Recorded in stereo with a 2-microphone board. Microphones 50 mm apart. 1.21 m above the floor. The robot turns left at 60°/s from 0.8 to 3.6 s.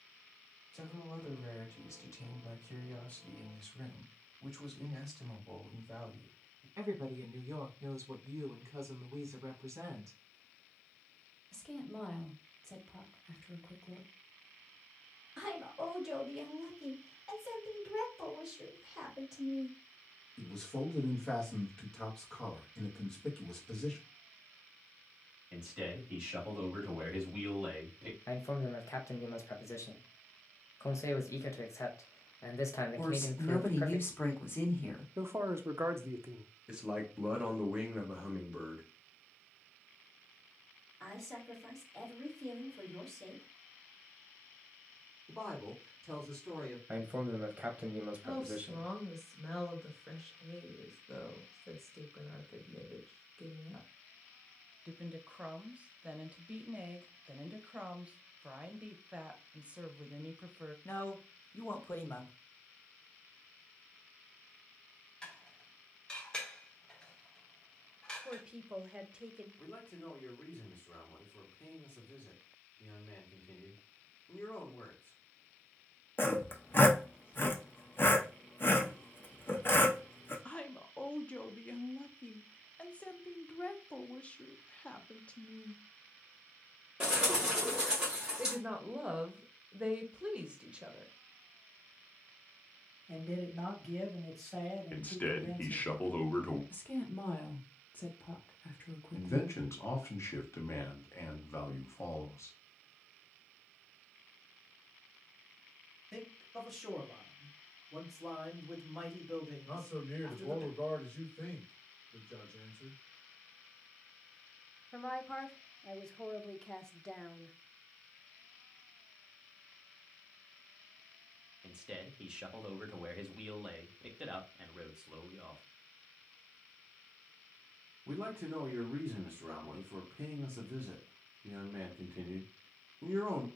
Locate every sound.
0.7 s a man speaking: 170° left, 2 m; by 6.7 s straight ahead, 2 m
6.8 s a woman speaking: 75° right (ahead or behind), 0.9 m
11.5 s a woman speaking: 10° left (ahead or behind), 0.9 m
15.4 s a woman speaking: 10° right (ahead or behind), 1.9 m
20.4 s a man speaking: 10° left (ahead or behind), 1.3 m
25.5 s a man speaking: 15° right (ahead or behind), 1.9 m
28.3 s a man speaking: 75° left (ahead or behind), 0.8 m
33.0 s a woman speaking: 45° left (ahead or behind), 0.9 m
35.2 s a man speaking: 55° right (ahead or behind), 0.5 m
36.7 s a man speaking: 15° right (ahead or behind), 0.9 m
41.0 s a woman speaking: 5° left (ahead or behind), 2.0 m
45.3 s a woman speaking: 10° left (ahead or behind), 2 m
46.9 s a man speaking: 20° right (ahead or behind), 0.6 m
48.2 s a woman speaking: 5° left (ahead or behind), 1.1 m
54.9 s a woman speaking: 25° right (ahead or behind), 0.6 m
60.9 s a man speaking: 45° left (ahead or behind), 0.7 m
65.2 s dishes clattering: 20° left (ahead or behind), 0.7 m
68.2 s a woman speaking: 20° right (ahead or behind), 0.6 m
69.6 s a man speaking: 35° left (ahead or behind), 1.4 m
76.2 s sawing: 45° left (ahead or behind), 0.6 m
80.5 s a woman speaking: 25° left (ahead or behind), 0.5 m
87.0 s a bird: 15° right (ahead or behind), 1.7 m
88.4 s a woman speaking: 20° right (ahead or behind), 0.7 m
93.1 s a man speaking: 5° left (ahead or behind), 2.5 m
94.9 s a man speaking: 30° left (ahead or behind), 0.7 m
96.7 s a woman speaking: 35° left (ahead or behind), 0.8 m
99.1 s a man speaking: 70° left (ahead or behind), 0.8 m
106.1 s a man speaking: centre (ahead or behind), 1.2 m
109.7 s a man speaking: 25° left (ahead or behind), 1.7 m
114.9 s a woman speaking: 10° left (ahead or behind), 0.5 m
121.6 s a man speaking: 15° right (ahead or behind), 0.7 m
128.1 s a man speaking: 35° right (ahead or behind), 0.8 m